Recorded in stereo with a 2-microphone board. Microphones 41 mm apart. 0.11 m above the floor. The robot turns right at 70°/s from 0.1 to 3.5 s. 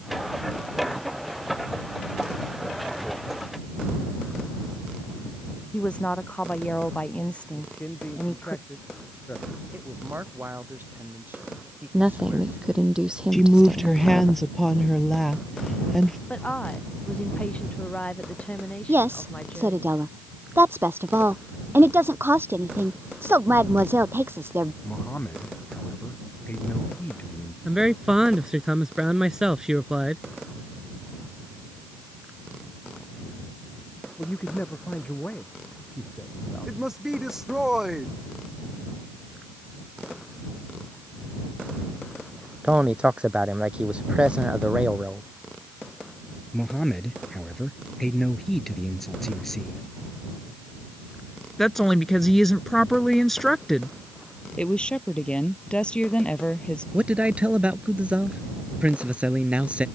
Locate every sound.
5.7 s a woman speaking: 30° left (ahead or behind)
7.6 s a man speaking: 50° left (ahead or behind)
9.7 s a woman speaking: 55° right (ahead or behind)
11.9 s a woman speaking: 20° right (ahead or behind)
13.3 s a woman speaking: 5° left (ahead or behind)
16.3 s a woman speaking: 30° left (ahead or behind)
18.9 s a woman speaking: 70° right (ahead or behind)
24.8 s a man speaking: 45° left (ahead or behind)
27.6 s a man speaking: 15° right (ahead or behind)
34.2 s a man speaking: 35° left (ahead or behind)
36.7 s a man speaking: 10° right (ahead or behind)
42.6 s a man speaking: 25° right (ahead or behind)
46.5 s a man speaking: 5° left (ahead or behind)
51.6 s a woman speaking: 5° left (ahead or behind)
54.6 s a woman speaking: 25° left (ahead or behind)
56.9 s a man speaking: 30° right (ahead or behind)